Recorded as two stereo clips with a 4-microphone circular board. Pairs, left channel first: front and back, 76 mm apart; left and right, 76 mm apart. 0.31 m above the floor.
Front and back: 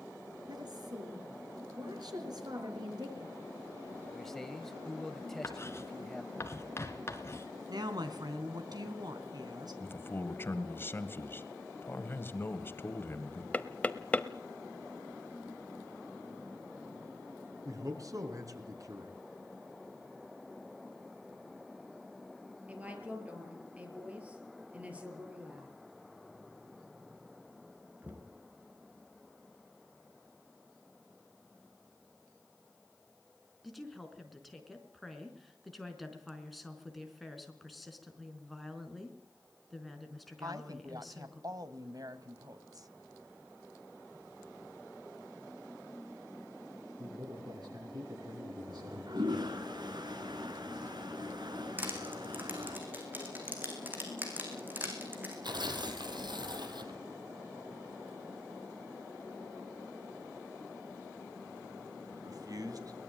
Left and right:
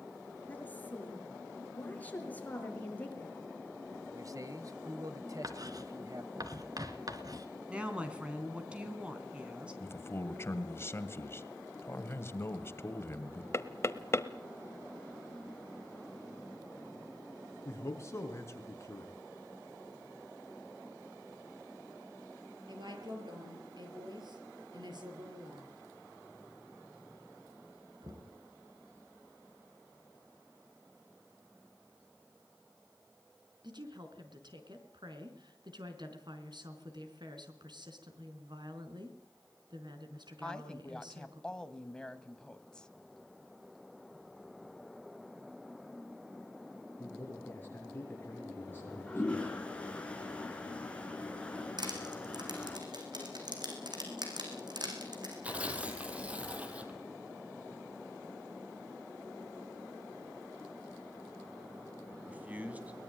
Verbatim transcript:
Let us see. Why should his father be indignant? Mercedes, we will detest you if you have one. Now, my friend, what do you want? He asked. With a full return of his senses, Tarzan's nose told him that. We hope so, answered the curate. Et Michael dorm, et boys, and as a rule. Did you help him to take it, pray? Did you identify yourself with the affair so persistently and violently? Demanded Mister Galloway. I think we ought to have all the American popes.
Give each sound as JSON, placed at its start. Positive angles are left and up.
{"t": 0.5, "sound": "a woman speaking", "azimuth_deg": 160, "distance_m": 6.5}
{"t": 4.1, "sound": "a man speaking", "azimuth_deg": -85, "distance_m": 1.2}
{"t": 5.4, "sound": "writing", "azimuth_deg": -55, "distance_m": 2.0}
{"t": 7.7, "sound": "a woman speaking", "azimuth_deg": -165, "distance_m": 3.5}
{"t": 9.8, "sound": "a man speaking", "azimuth_deg": 45, "distance_m": 1.7}
{"t": 13.5, "sound": "knocking", "azimuth_deg": 60, "distance_m": 1.2}
{"t": 17.6, "sound": "a man speaking", "azimuth_deg": 140, "distance_m": 4.0}
{"t": 22.7, "sound": "a woman speaking", "azimuth_deg": -110, "distance_m": 7.0}
{"t": 28.0, "sound": "knocking", "azimuth_deg": -110, "distance_m": 4.0}
{"t": 33.6, "sound": "a woman speaking", "azimuth_deg": -90, "distance_m": 4.5}
{"t": 40.4, "sound": "a woman speaking", "azimuth_deg": 170, "distance_m": 1.7}
{"t": 47.0, "sound": "a man speaking", "azimuth_deg": 155, "distance_m": 7.0}
{"t": 48.7, "sound": "a toilet flushing", "azimuth_deg": 165, "distance_m": 3.5}
{"t": 51.8, "sound": "crushing", "azimuth_deg": -115, "distance_m": 5.5}
{"t": 55.4, "sound": "tearing paper", "azimuth_deg": -165, "distance_m": 3.0}
{"t": 62.1, "sound": "a man speaking", "azimuth_deg": -155, "distance_m": 3.0}